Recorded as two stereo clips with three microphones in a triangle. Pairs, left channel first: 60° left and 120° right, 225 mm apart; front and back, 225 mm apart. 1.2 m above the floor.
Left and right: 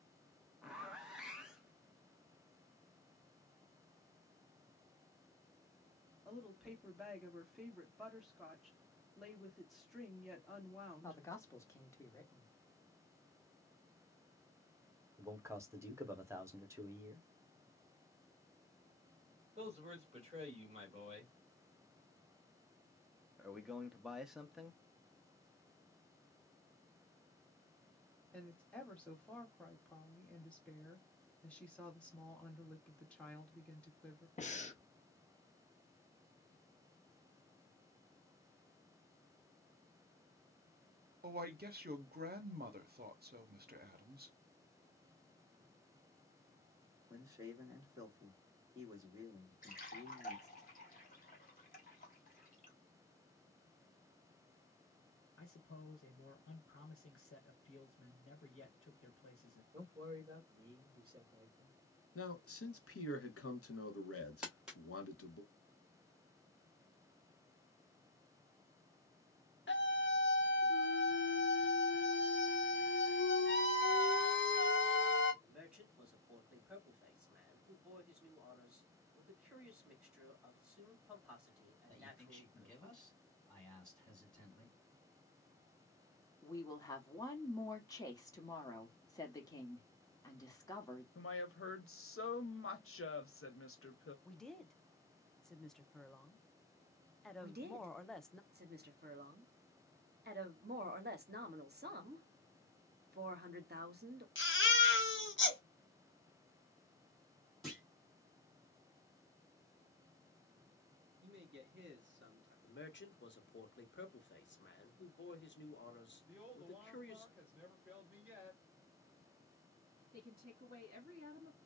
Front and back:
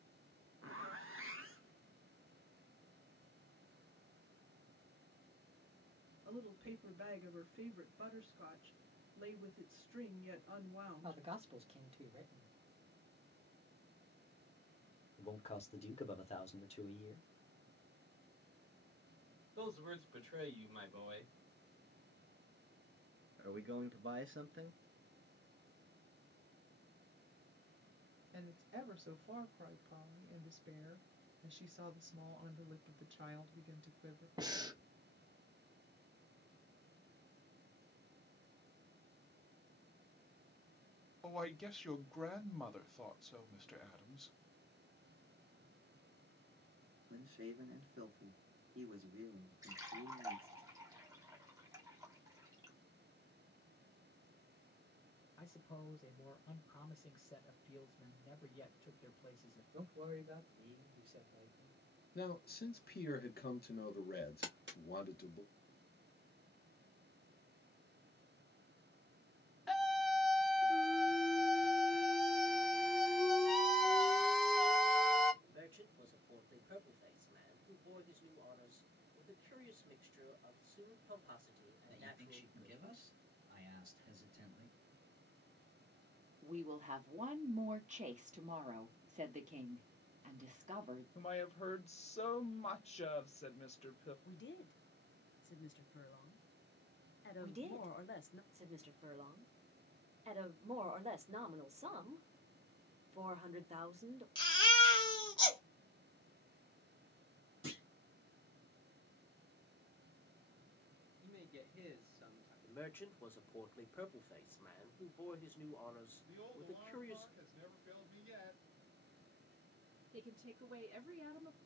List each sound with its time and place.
0.6 s a zipper: 155° left, 0.6 m
6.2 s a woman speaking: 150° left, 1.3 m
11.0 s a man speaking: 130° left, 0.8 m
15.2 s a man speaking: 45° right, 0.7 m
19.6 s a man speaking: straight behind, 1.7 m
23.4 s a man speaking: 155° left, 0.6 m
28.3 s a woman speaking: 145° left, 1.2 m
34.4 s breathing: 110° left, 0.5 m
41.2 s a woman speaking: 90° right, 0.7 m
47.1 s a man speaking: 165° left, 1.4 m
49.6 s a splash: 105° left, 1.0 m
55.4 s a man speaking: 65° left, 1.0 m
59.7 s a man speaking: 175° left, 1.3 m
62.1 s a man speaking: 50° left, 0.8 m
64.4 s crumpling: 155° left, 1.0 m
69.7 s a scream: 90° left, 0.8 m
75.4 s a man speaking: 155° left, 2 m
81.9 s a man speaking: 145° left, 2 m
86.4 s a woman speaking: 130° left, 0.9 m
91.2 s a woman speaking: 60° left, 0.7 m
94.2 s a woman speaking: 30° right, 0.5 m
97.4 s a woman speaking: 130° right, 0.8 m
104.3 s a baby crying: 65° left, 1.0 m
107.6 s a clunk: 150° left, 1.3 m
111.2 s a man speaking: 145° right, 1.0 m
112.6 s a man speaking: 80° left, 0.8 m
116.3 s a woman speaking: 160° left, 1.7 m
120.1 s a woman speaking: 165° right, 1.3 m